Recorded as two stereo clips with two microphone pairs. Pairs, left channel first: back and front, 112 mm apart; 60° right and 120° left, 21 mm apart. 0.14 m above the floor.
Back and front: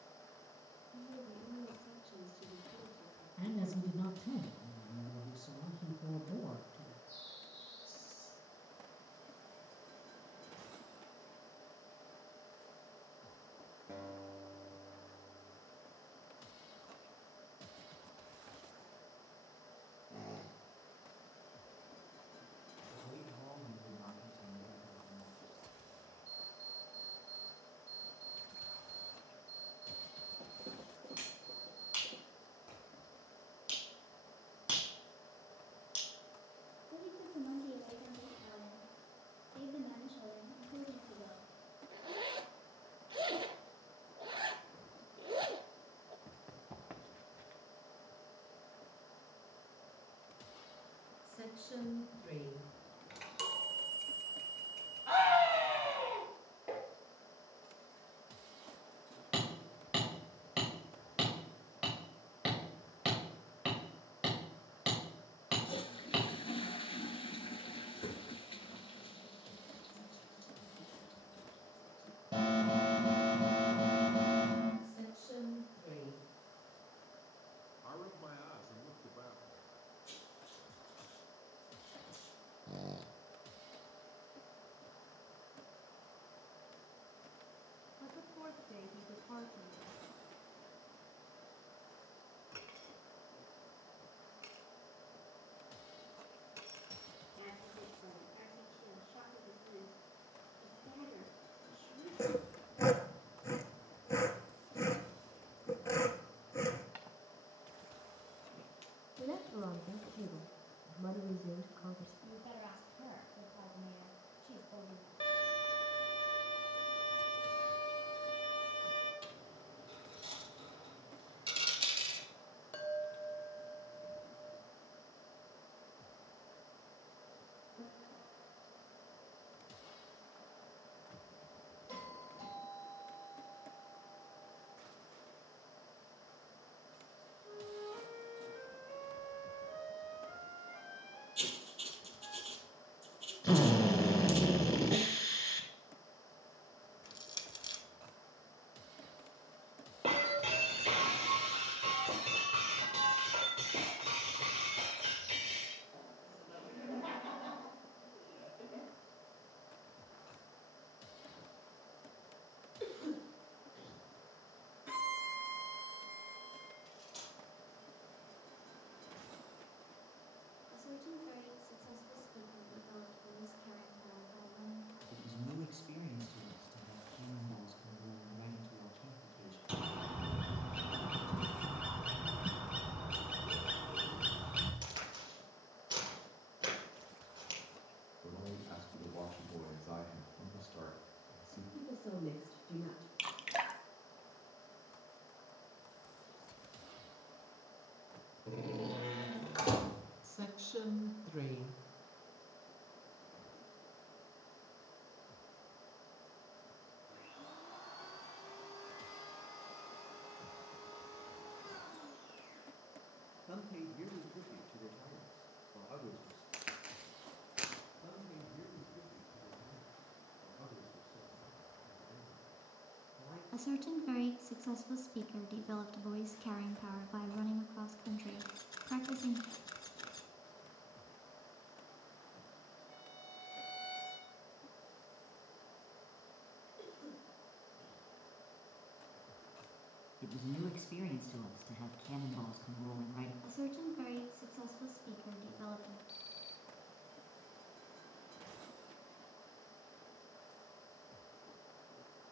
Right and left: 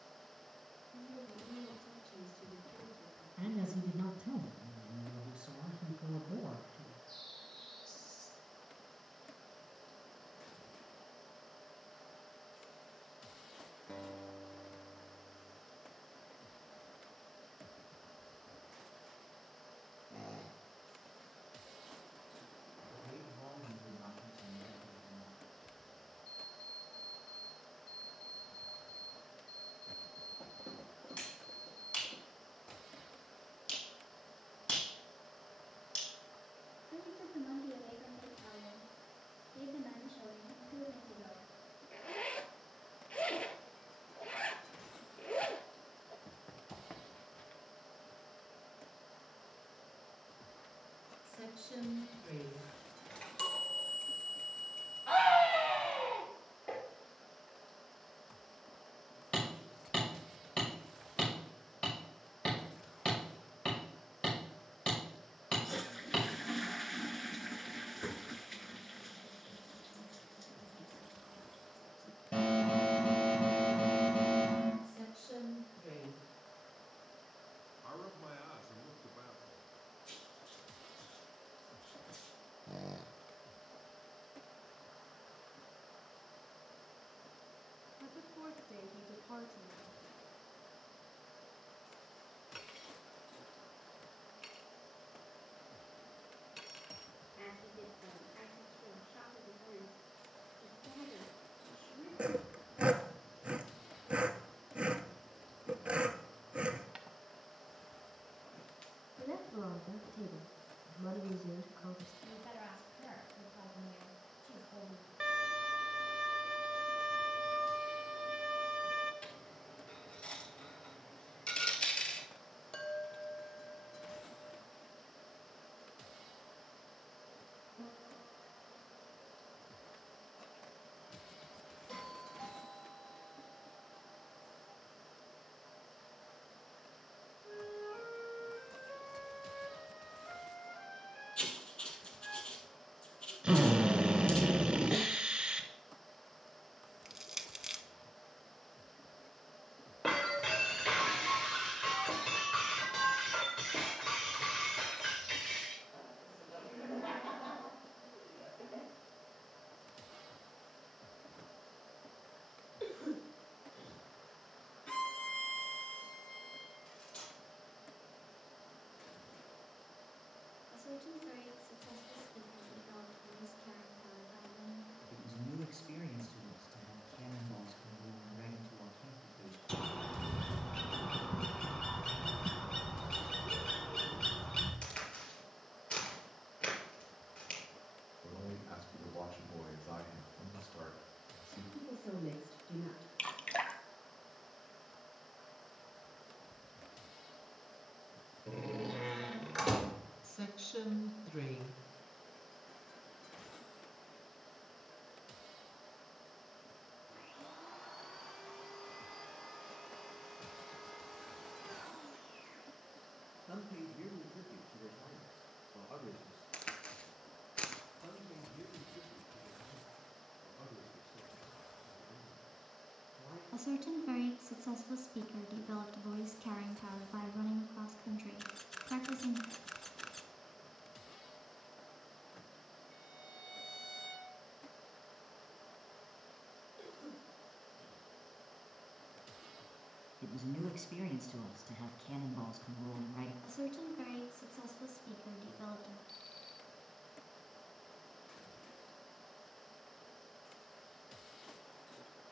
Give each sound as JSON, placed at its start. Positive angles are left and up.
{"t": 0.9, "sound": "a woman speaking", "azimuth_deg": -5, "distance_m": 3.0}
{"t": 3.4, "sound": "a man speaking", "azimuth_deg": 125, "distance_m": 1.7}
{"t": 7.1, "sound": "a bird", "azimuth_deg": -105, "distance_m": 6.0}
{"t": 13.9, "sound": "a guitar", "azimuth_deg": -65, "distance_m": 1.2}
{"t": 20.1, "sound": "a squeak", "azimuth_deg": -100, "distance_m": 3.5}
{"t": 22.9, "sound": "a man speaking", "azimuth_deg": -120, "distance_m": 5.5}
{"t": 26.2, "sound": "an alarm clock", "azimuth_deg": -5, "distance_m": 2.5}
{"t": 31.2, "sound": "a finger snap", "azimuth_deg": -80, "distance_m": 5.0}
{"t": 36.9, "sound": "a woman speaking", "azimuth_deg": -20, "distance_m": 3.0}
{"t": 41.9, "sound": "a zipper", "azimuth_deg": -40, "distance_m": 0.5}
{"t": 46.3, "sound": "running footsteps", "azimuth_deg": -80, "distance_m": 2.0}
{"t": 51.2, "sound": "a woman speaking", "azimuth_deg": 75, "distance_m": 2.0}
{"t": 53.1, "sound": "a chime", "azimuth_deg": -85, "distance_m": 1.8}
{"t": 55.1, "sound": "a scream", "azimuth_deg": -65, "distance_m": 3.0}
{"t": 56.7, "sound": "tapping", "azimuth_deg": -75, "distance_m": 4.0}
{"t": 59.3, "sound": "hammering", "azimuth_deg": -85, "distance_m": 5.0}
{"t": 65.7, "sound": "a toilet flushing", "azimuth_deg": -145, "distance_m": 0.5}
{"t": 72.3, "sound": "an alarm", "azimuth_deg": -45, "distance_m": 3.0}
{"t": 74.8, "sound": "a woman speaking", "azimuth_deg": -120, "distance_m": 4.5}
{"t": 77.8, "sound": "a man speaking", "azimuth_deg": -140, "distance_m": 1.6}
{"t": 80.0, "sound": "writing", "azimuth_deg": -115, "distance_m": 3.5}
{"t": 82.7, "sound": "a squeak", "azimuth_deg": 40, "distance_m": 0.7}
{"t": 88.0, "sound": "a woman speaking", "azimuth_deg": 110, "distance_m": 1.1}
{"t": 92.5, "sound": "cutlery clinking", "azimuth_deg": 40, "distance_m": 0.9}
{"t": 97.4, "sound": "a woman speaking", "azimuth_deg": -30, "distance_m": 3.0}
{"t": 102.2, "sound": "sawing", "azimuth_deg": 115, "distance_m": 0.8}
{"t": 107.0, "sound": "footsteps", "azimuth_deg": 65, "distance_m": 1.0}
{"t": 109.2, "sound": "a woman speaking", "azimuth_deg": 5, "distance_m": 1.1}
{"t": 112.2, "sound": "a woman speaking", "azimuth_deg": -35, "distance_m": 3.0}
{"t": 115.2, "sound": "a violin", "azimuth_deg": 165, "distance_m": 1.3}
{"t": 119.2, "sound": "a dropped coin", "azimuth_deg": -30, "distance_m": 1.3}
{"t": 122.7, "sound": "a chime", "azimuth_deg": -100, "distance_m": 0.8}
{"t": 127.8, "sound": "a piano", "azimuth_deg": -105, "distance_m": 2.5}
{"t": 131.9, "sound": "a doorbell", "azimuth_deg": -115, "distance_m": 6.0}
{"t": 137.4, "sound": "a flute", "azimuth_deg": -105, "distance_m": 6.0}
{"t": 141.4, "sound": "writing", "azimuth_deg": -20, "distance_m": 1.6}
{"t": 143.4, "sound": "a drill", "azimuth_deg": 125, "distance_m": 1.4}
{"t": 144.9, "sound": "a snare drum", "azimuth_deg": 20, "distance_m": 0.7}
{"t": 147.1, "sound": "crushing", "azimuth_deg": 175, "distance_m": 0.6}
{"t": 150.0, "sound": "breaking glass", "azimuth_deg": 15, "distance_m": 1.9}
{"t": 155.9, "sound": "laughter", "azimuth_deg": -90, "distance_m": 4.5}
{"t": 162.8, "sound": "a cough", "azimuth_deg": -90, "distance_m": 5.5}
{"t": 164.9, "sound": "a violin", "azimuth_deg": -70, "distance_m": 1.9}
{"t": 166.8, "sound": "cutlery clinking", "azimuth_deg": -90, "distance_m": 3.5}
{"t": 170.7, "sound": "a woman speaking", "azimuth_deg": -125, "distance_m": 3.0}
{"t": 175.1, "sound": "a man speaking", "azimuth_deg": 0, "distance_m": 2.5}
{"t": 179.7, "sound": "a bird", "azimuth_deg": -65, "distance_m": 1.4}
{"t": 184.8, "sound": "a crack", "azimuth_deg": -45, "distance_m": 3.0}
{"t": 188.2, "sound": "a man speaking", "azimuth_deg": -95, "distance_m": 4.5}
{"t": 191.7, "sound": "a woman speaking", "azimuth_deg": -125, "distance_m": 6.5}
{"t": 193.2, "sound": "dripping", "azimuth_deg": -80, "distance_m": 0.7}
{"t": 198.5, "sound": "a door slam", "azimuth_deg": -135, "distance_m": 2.0}
{"t": 200.2, "sound": "a woman speaking", "azimuth_deg": -15, "distance_m": 1.2}
{"t": 207.1, "sound": "a blender", "azimuth_deg": -120, "distance_m": 3.5}
{"t": 213.5, "sound": "a man speaking", "azimuth_deg": -95, "distance_m": 2.5}
{"t": 216.5, "sound": "a crack", "azimuth_deg": -75, "distance_m": 0.9}
{"t": 218.0, "sound": "a man speaking", "azimuth_deg": -75, "distance_m": 2.5}
{"t": 223.5, "sound": "a woman speaking", "azimuth_deg": 85, "distance_m": 1.3}
{"t": 228.4, "sound": "a camera shutter", "azimuth_deg": -135, "distance_m": 0.6}
{"t": 232.9, "sound": "a violin", "azimuth_deg": -90, "distance_m": 4.5}
{"t": 236.8, "sound": "a cough", "azimuth_deg": -120, "distance_m": 5.0}
{"t": 240.2, "sound": "a man speaking", "azimuth_deg": -125, "distance_m": 1.1}
{"t": 243.4, "sound": "a woman speaking", "azimuth_deg": -60, "distance_m": 1.8}
{"t": 246.1, "sound": "an alarm clock", "azimuth_deg": -20, "distance_m": 2.5}